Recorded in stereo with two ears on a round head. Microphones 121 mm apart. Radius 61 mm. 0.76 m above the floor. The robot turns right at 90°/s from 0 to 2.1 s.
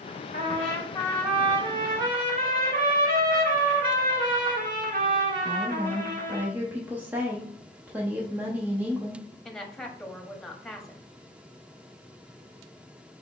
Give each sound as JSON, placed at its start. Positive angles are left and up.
{"t": 0.3, "sound": "a trumpet", "azimuth_deg": 100, "distance_m": 2.0}
{"t": 5.5, "sound": "a woman speaking", "side_deg": -15, "distance_m": 0.7}
{"t": 9.4, "sound": "a woman speaking", "side_deg": 0, "distance_m": 1.0}